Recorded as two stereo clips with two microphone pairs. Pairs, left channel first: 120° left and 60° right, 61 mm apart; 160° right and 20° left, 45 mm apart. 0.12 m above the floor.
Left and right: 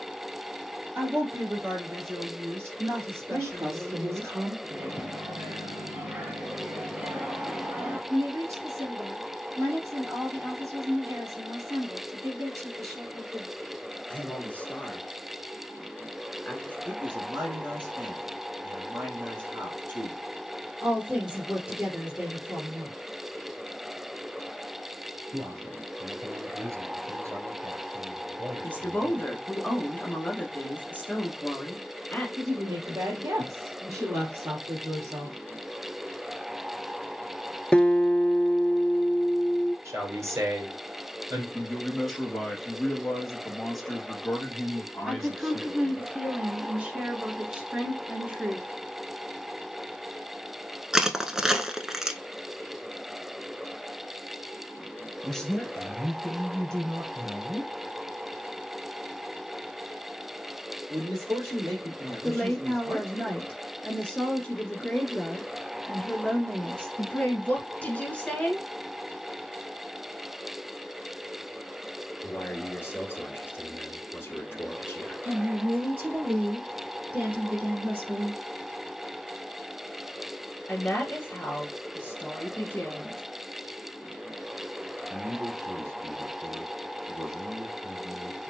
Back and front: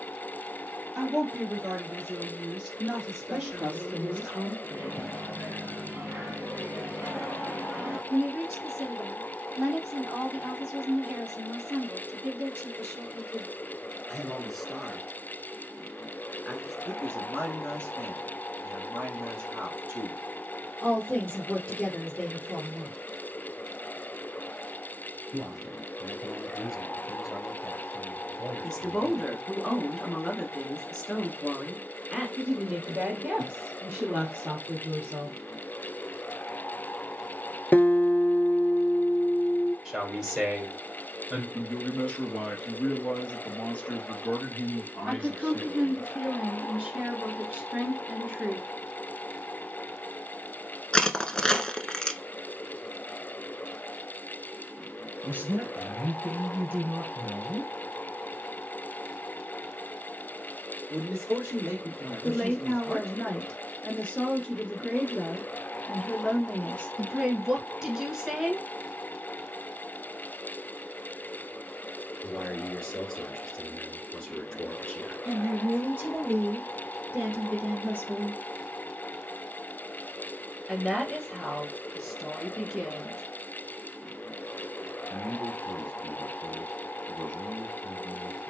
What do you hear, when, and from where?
0.9 s a woman speaking: 45° right, 2 m
3.3 s a woman speaking: 25° right, 2.5 m
4.6 s a microwave: 5° left, 1.9 m
8.1 s a woman speaking: 35° right, 2.5 m
14.1 s a man speaking: 130° left, 1.1 m
16.9 s a man speaking: 5° right, 2.5 m
20.8 s a woman speaking: 115° right, 1.5 m
25.3 s a man speaking: 55° right, 2 m
28.6 s a woman speaking: 150° left, 1.4 m
32.4 s a woman speaking: 40° right, 2 m
37.7 s a guitar: 170° right, 0.7 m
39.9 s a man speaking: 45° right, 2.5 m
41.5 s a man speaking: 150° right, 1.3 m
45.1 s a woman speaking: 10° right, 1.2 m
50.9 s crushing: 115° right, 0.5 m
55.2 s a man speaking: 30° left, 1.5 m
60.9 s a man speaking: 35° right, 2.5 m
62.2 s a woman speaking: straight behind, 1.6 m
67.0 s a woman speaking: 80° left, 1.4 m
72.2 s a man speaking: 135° left, 1.3 m
75.2 s a woman speaking: 10° right, 1.9 m
80.7 s a woman speaking: 120° left, 1.4 m
85.1 s a man speaking: 10° left, 1.7 m